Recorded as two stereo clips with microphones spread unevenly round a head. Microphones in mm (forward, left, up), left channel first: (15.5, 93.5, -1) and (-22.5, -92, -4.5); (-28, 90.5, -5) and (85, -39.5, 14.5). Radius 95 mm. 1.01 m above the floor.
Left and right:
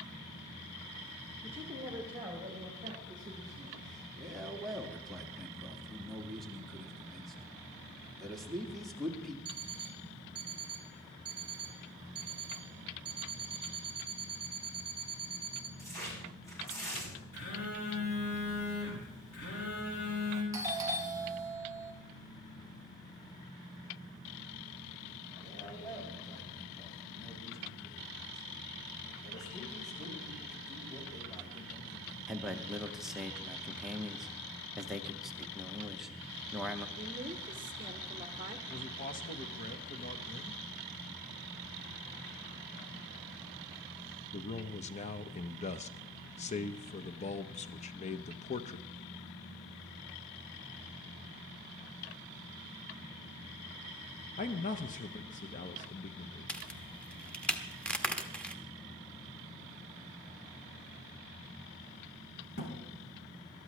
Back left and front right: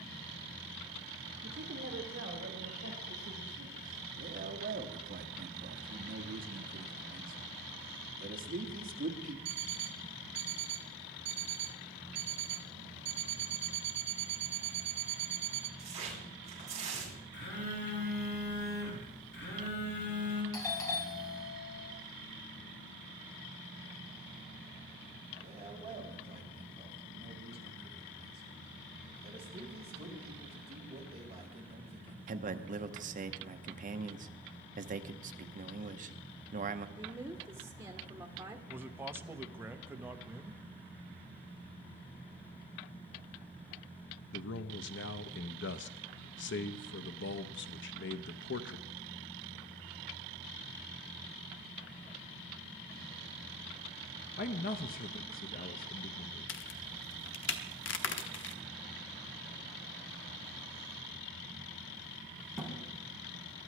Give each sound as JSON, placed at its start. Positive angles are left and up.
{"t": 1.4, "sound": "a woman speaking", "azimuth_deg": -25, "distance_m": 1.3}
{"t": 4.2, "sound": "a man speaking", "azimuth_deg": -10, "distance_m": 1.7}
{"t": 9.4, "sound": "an alarm clock", "azimuth_deg": -35, "distance_m": 1.2}
{"t": 15.8, "sound": "tearing paper", "azimuth_deg": 5, "distance_m": 7.5}
{"t": 17.3, "sound": "a phone buzzing", "azimuth_deg": 115, "distance_m": 5.0}
{"t": 20.5, "sound": "a doorbell", "azimuth_deg": -170, "distance_m": 1.4}
{"t": 25.4, "sound": "a man speaking", "azimuth_deg": 5, "distance_m": 4.5}
{"t": 32.3, "sound": "a man speaking", "azimuth_deg": -15, "distance_m": 1.0}
{"t": 37.0, "sound": "a woman speaking", "azimuth_deg": -125, "distance_m": 0.8}
{"t": 38.7, "sound": "a man speaking", "azimuth_deg": 30, "distance_m": 1.2}
{"t": 44.3, "sound": "a man speaking", "azimuth_deg": 135, "distance_m": 0.7}
{"t": 54.4, "sound": "a man speaking", "azimuth_deg": 125, "distance_m": 0.7}
{"t": 56.5, "sound": "a crack", "azimuth_deg": 165, "distance_m": 1.1}
{"t": 62.6, "sound": "a thud", "azimuth_deg": 40, "distance_m": 3.5}